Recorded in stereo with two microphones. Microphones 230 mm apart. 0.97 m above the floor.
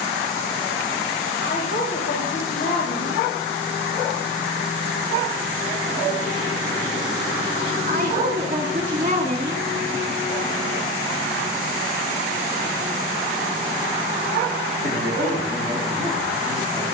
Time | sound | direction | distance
1.4 | a woman speaking | 70° left (ahead or behind) | 5 m
7.9 | a woman speaking | 40° right (ahead or behind) | 3 m
14.8 | a man speaking | 15° left (ahead or behind) | 8 m